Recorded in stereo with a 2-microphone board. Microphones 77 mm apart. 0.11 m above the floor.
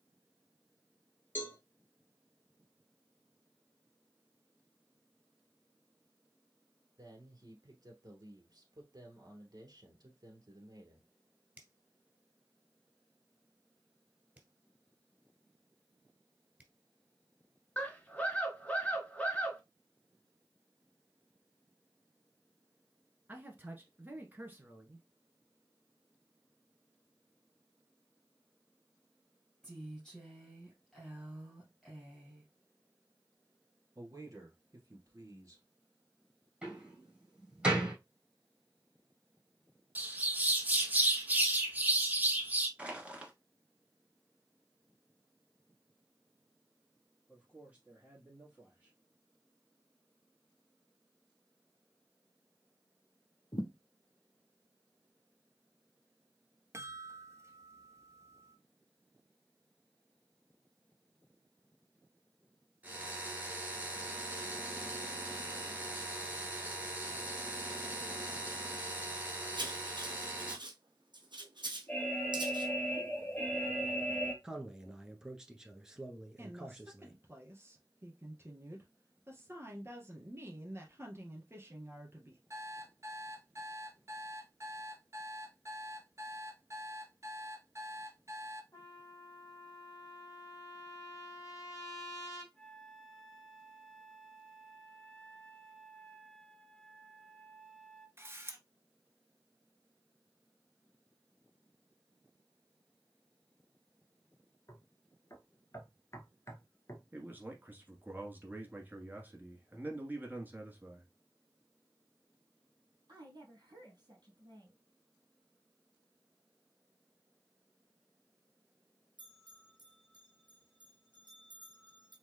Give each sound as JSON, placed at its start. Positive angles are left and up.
{"t": 1.4, "sound": "a cowbell", "side_deg": 25, "distance_m": 1.8}
{"t": 7.0, "sound": "a man speaking", "side_deg": -55, "distance_m": 2.0}
{"t": 11.6, "sound": "a finger snap", "side_deg": -15, "distance_m": 1.8}
{"t": 17.8, "sound": "a scream", "side_deg": 15, "distance_m": 1.3}
{"t": 23.3, "sound": "a man speaking", "side_deg": -25, "distance_m": 1.2}
{"t": 29.6, "sound": "a woman speaking", "side_deg": 5, "distance_m": 3.0}
{"t": 34.0, "sound": "a man speaking", "side_deg": -45, "distance_m": 2.5}
{"t": 36.6, "sound": "a door slam", "side_deg": -15, "distance_m": 3.5}
{"t": 40.0, "sound": "a bird", "side_deg": -20, "distance_m": 0.9}
{"t": 42.8, "sound": "crushing", "side_deg": -15, "distance_m": 1.2}
{"t": 47.3, "sound": "a man speaking", "side_deg": -20, "distance_m": 3.0}
{"t": 53.5, "sound": "a thud", "side_deg": 75, "distance_m": 0.8}
{"t": 56.7, "sound": "a chime", "side_deg": -35, "distance_m": 1.0}
{"t": 62.8, "sound": "a drill", "side_deg": -25, "distance_m": 1.6}
{"t": 69.6, "sound": "writing", "side_deg": -80, "distance_m": 1.4}
{"t": 71.9, "sound": "an alarm", "side_deg": 20, "distance_m": 1.9}
{"t": 74.4, "sound": "a man speaking", "side_deg": -10, "distance_m": 1.3}
{"t": 76.4, "sound": "a woman speaking", "side_deg": -35, "distance_m": 2.0}
{"t": 82.5, "sound": "an alarm clock", "side_deg": -40, "distance_m": 1.2}
{"t": 88.7, "sound": "a trumpet", "side_deg": 45, "distance_m": 2.0}
{"t": 92.5, "sound": "a flute", "side_deg": 10, "distance_m": 0.6}
{"t": 98.2, "sound": "a camera shutter", "side_deg": -30, "distance_m": 1.1}
{"t": 104.7, "sound": "knocking", "side_deg": 40, "distance_m": 1.1}
{"t": 107.1, "sound": "a man speaking", "side_deg": -25, "distance_m": 1.5}
{"t": 113.1, "sound": "a woman speaking", "side_deg": -65, "distance_m": 3.0}
{"t": 119.2, "sound": "a bell", "side_deg": -75, "distance_m": 2.0}